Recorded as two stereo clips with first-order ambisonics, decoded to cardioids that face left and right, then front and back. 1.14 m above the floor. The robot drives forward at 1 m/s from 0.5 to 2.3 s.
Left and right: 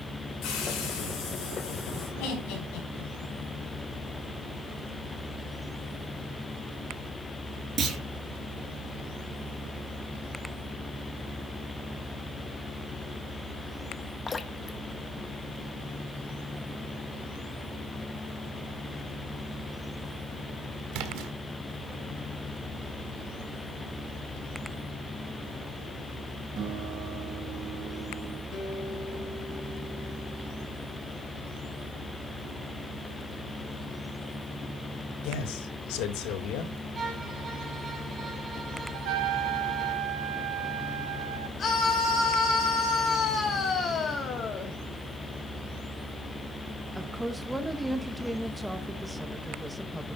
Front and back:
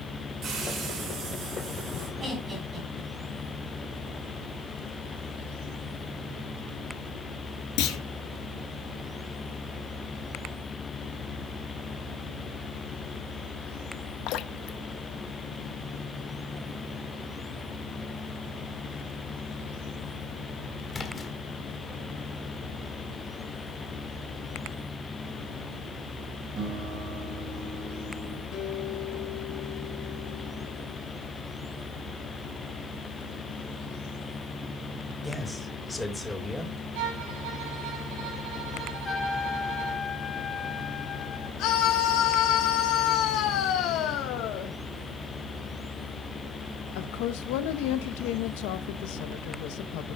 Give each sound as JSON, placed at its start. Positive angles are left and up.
{"t": 0.4, "sound": "a hiss", "azimuth_deg": 125, "distance_m": 5.0}
{"t": 2.2, "sound": "laughter", "azimuth_deg": 110, "distance_m": 4.0}
{"t": 7.8, "sound": "a clunk", "azimuth_deg": -25, "distance_m": 3.5}
{"t": 14.3, "sound": "dripping", "azimuth_deg": 20, "distance_m": 0.7}
{"t": 20.9, "sound": "a splash", "azimuth_deg": -70, "distance_m": 1.5}
{"t": 26.6, "sound": "a guitar", "azimuth_deg": -130, "distance_m": 5.0}
{"t": 28.5, "sound": "a guitar", "azimuth_deg": 45, "distance_m": 3.5}
{"t": 35.2, "sound": "a man speaking", "azimuth_deg": 85, "distance_m": 1.9}
{"t": 37.0, "sound": "a violin", "azimuth_deg": -160, "distance_m": 7.5}
{"t": 38.9, "sound": "a trumpet", "azimuth_deg": -75, "distance_m": 1.0}
{"t": 41.6, "sound": "a scream", "azimuth_deg": 30, "distance_m": 1.3}
{"t": 47.0, "sound": "a woman speaking", "azimuth_deg": -5, "distance_m": 0.8}